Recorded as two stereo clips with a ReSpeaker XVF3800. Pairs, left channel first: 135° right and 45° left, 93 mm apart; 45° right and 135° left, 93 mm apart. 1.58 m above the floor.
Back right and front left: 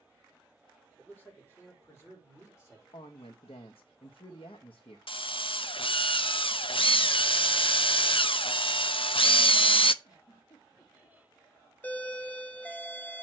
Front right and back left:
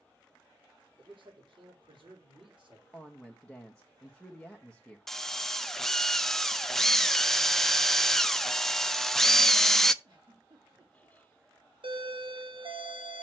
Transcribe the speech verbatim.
It looks like a can of preserved wheat set. On went the dance, and through the atmosphere.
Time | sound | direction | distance
1.0 | a man speaking | 155° left | 4 m
2.9 | a woman speaking | 130° right | 1.2 m
5.1 | a drill | 130° right | 0.6 m
10.0 | a giggle | 175° left | 3.5 m
11.8 | a doorbell | 150° left | 1.4 m